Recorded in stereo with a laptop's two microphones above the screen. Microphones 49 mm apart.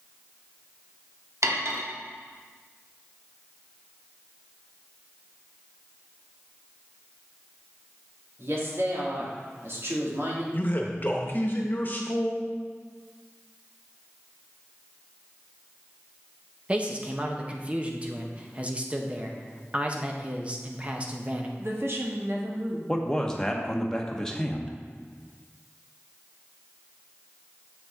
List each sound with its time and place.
1.4 s cutlery clinking: 75° right (ahead or behind), 1.1 m
8.4 s a woman speaking: 60° right (ahead or behind), 2.5 m
10.5 s a man speaking: 40° left (ahead or behind), 1.0 m
16.7 s a man speaking: 30° right (ahead or behind), 1.1 m
21.6 s a woman speaking: 55° right (ahead or behind), 1.3 m
22.9 s a man speaking: 10° left (ahead or behind), 1.2 m